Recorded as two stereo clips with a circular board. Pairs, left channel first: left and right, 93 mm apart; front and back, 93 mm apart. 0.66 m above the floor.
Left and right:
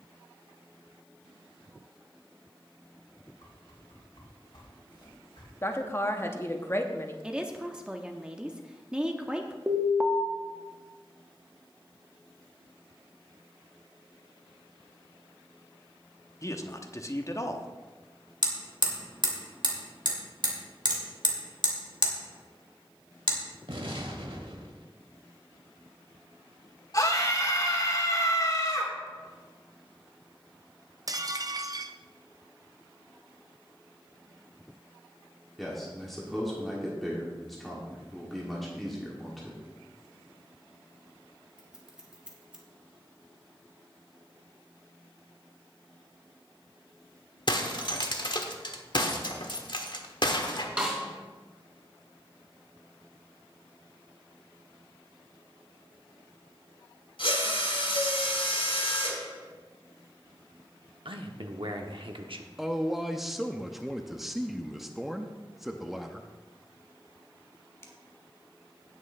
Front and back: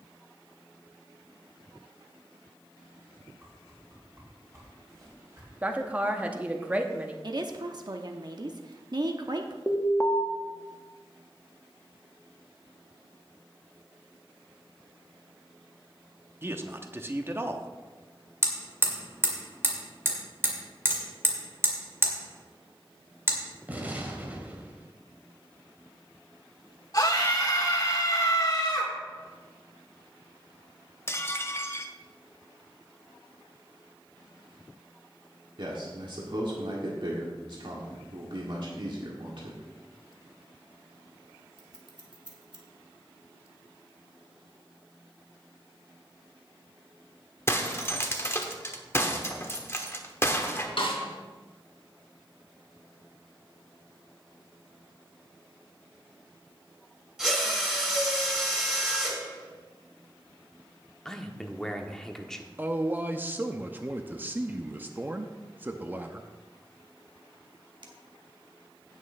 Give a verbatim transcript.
Doctor Carr had to eat a great many. It is possible, young ladies. Nay, quite. He is not deceived at all. Yes, and I suppose when I get bigger and stronger, it will be much easier, won't it? I have been wearing a handkerchief. Oh, I so much wanted to see you, Miss Thorne, said the latter.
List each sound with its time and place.
3.4 s a whoosh: 125° left, 4.5 m
5.6 s a woman speaking: 120° left, 0.9 m
7.2 s a woman speaking: 170° right, 0.8 m
9.7 s an alarm: 20° right, 1.1 m
16.4 s a man speaking: 125° left, 0.9 m
18.4 s hammering: 115° right, 2.5 m
23.7 s an explosion: 110° right, 1.7 m
26.9 s a scream: 45° left, 1.6 m
31.1 s dishes clattering: 55° right, 0.6 m
35.6 s a man speaking: straight behind, 1.9 m
41.6 s scissors: 170° right, 1.8 m
47.5 s breaking glass: 60° left, 1.1 m
50.8 s a snare drum: 15° right, 3 m
57.2 s a drill: 95° left, 3 m
61.0 s a man speaking: 85° right, 1.1 m
62.6 s a man speaking: 175° right, 0.6 m
67.8 s a finger snap: 150° left, 1.5 m